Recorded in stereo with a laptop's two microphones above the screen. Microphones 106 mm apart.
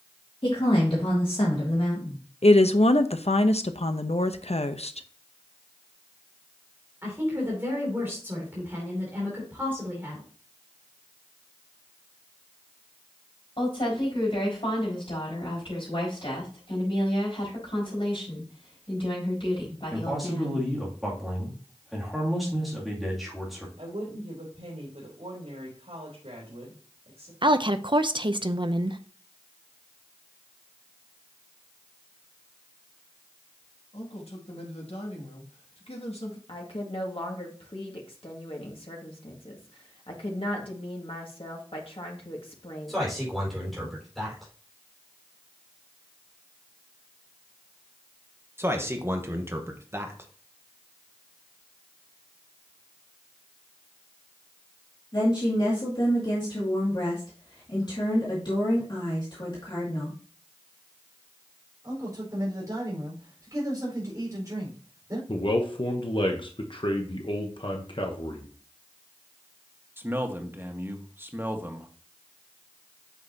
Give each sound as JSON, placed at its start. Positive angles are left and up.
{"t": 0.4, "sound": "a woman speaking", "side_deg": 55, "distance_m": 1.5}
{"t": 2.4, "sound": "a woman speaking", "side_deg": 75, "distance_m": 0.8}
{"t": 7.0, "sound": "a woman speaking", "side_deg": -20, "distance_m": 3.0}
{"t": 13.6, "sound": "a woman speaking", "side_deg": 60, "distance_m": 4.5}
{"t": 19.9, "sound": "a man speaking", "side_deg": 0, "distance_m": 2.5}
{"t": 23.8, "sound": "a woman speaking", "side_deg": -85, "distance_m": 3.0}
{"t": 27.4, "sound": "a woman speaking", "side_deg": -50, "distance_m": 0.5}
{"t": 33.9, "sound": "a man speaking", "side_deg": 70, "distance_m": 2.0}
{"t": 36.5, "sound": "a woman speaking", "side_deg": 60, "distance_m": 1.8}
{"t": 42.9, "sound": "a man speaking", "side_deg": 0, "distance_m": 4.5}
{"t": 48.6, "sound": "a man speaking", "side_deg": -25, "distance_m": 1.0}
{"t": 55.1, "sound": "a woman speaking", "side_deg": 45, "distance_m": 2.0}
{"t": 61.8, "sound": "a man speaking", "side_deg": -30, "distance_m": 4.5}
{"t": 65.3, "sound": "a man speaking", "side_deg": 55, "distance_m": 0.9}
{"t": 70.0, "sound": "a man speaking", "side_deg": -20, "distance_m": 1.4}